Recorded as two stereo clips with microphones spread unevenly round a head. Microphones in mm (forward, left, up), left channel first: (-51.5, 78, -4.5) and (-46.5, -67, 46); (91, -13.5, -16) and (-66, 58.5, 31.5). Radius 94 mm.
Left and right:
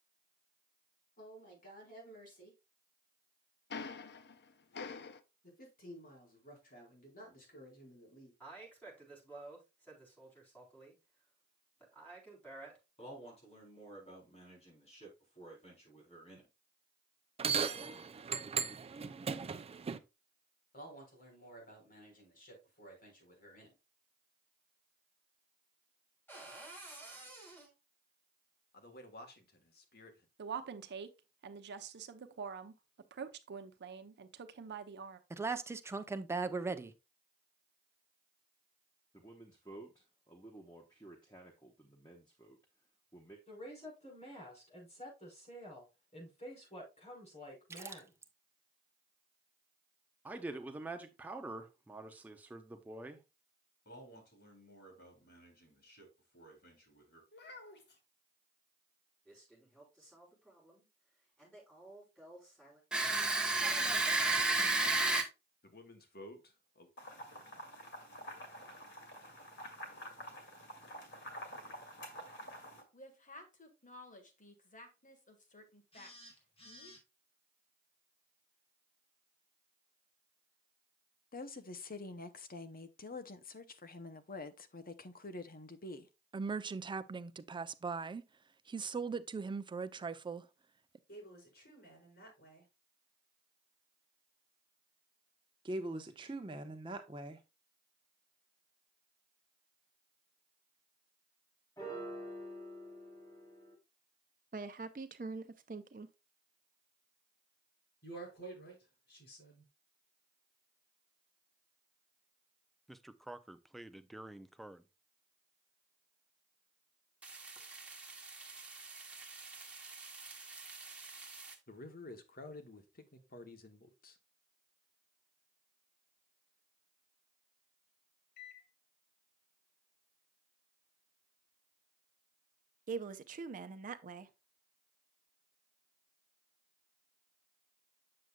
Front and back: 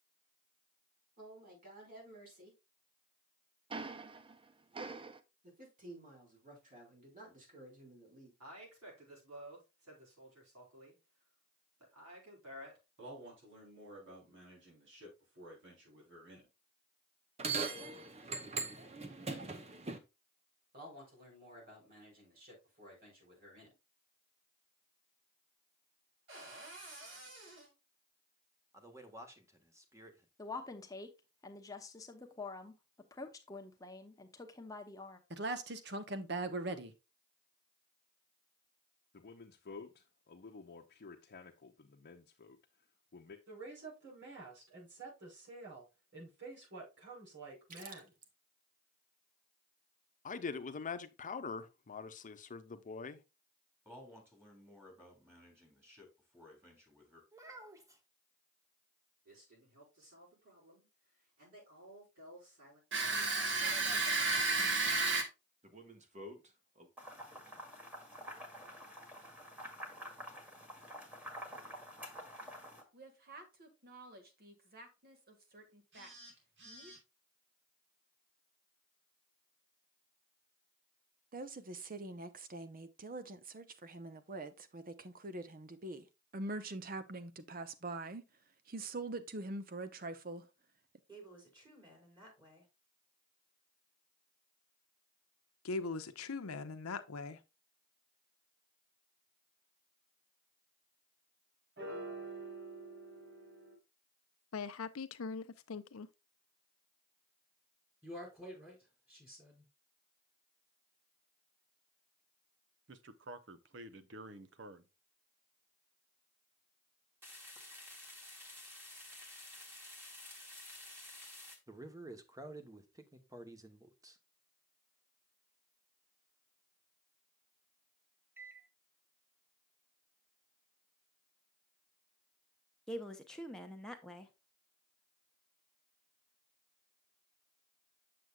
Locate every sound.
1.2 s a woman speaking: 115° left, 5 m
3.7 s ticking: 95° left, 0.6 m
5.4 s a man speaking: 110° left, 4.5 m
8.4 s a man speaking: 170° left, 4 m
13.0 s a man speaking: 135° left, 4 m
17.4 s a bell: 145° right, 0.6 m
20.7 s a man speaking: 120° left, 4.5 m
26.3 s a cupboard door: 170° left, 3.5 m
28.7 s a man speaking: 80° left, 1.5 m
30.4 s a woman speaking: 95° right, 0.9 m
35.3 s a man speaking: 165° right, 0.8 m
39.1 s a man speaking: 15° left, 0.8 m
43.5 s a woman speaking: 135° left, 5.5 m
47.7 s a splash: 160° right, 0.9 m
50.2 s a man speaking: straight ahead, 0.7 m
53.9 s a man speaking: 75° left, 4 m
57.3 s a child speaking: 85° left, 1.6 m
59.2 s a man speaking: 175° left, 5 m
62.9 s crushing: 175° right, 1.2 m
65.6 s a man speaking: 110° left, 1.5 m
67.0 s boiling: 85° left, 1.9 m
72.9 s a woman speaking: 120° left, 1.9 m
75.9 s a phone buzzing: 145° left, 2.5 m
81.3 s a woman speaking: 115° left, 0.8 m
86.3 s a woman speaking: 155° right, 0.6 m
91.1 s a woman speaking: 90° left, 5 m
95.7 s a woman speaking: 25° right, 0.8 m
101.8 s a piano: 165° left, 3 m
104.5 s a woman speaking: 45° right, 0.6 m
108.0 s a man speaking: 75° left, 5 m
112.9 s a man speaking: straight behind, 0.6 m
117.2 s frying: 145° right, 1.3 m
121.7 s a man speaking: 80° left, 1.0 m
128.4 s a microwave: 75° left, 0.6 m
132.9 s a woman speaking: 115° right, 0.7 m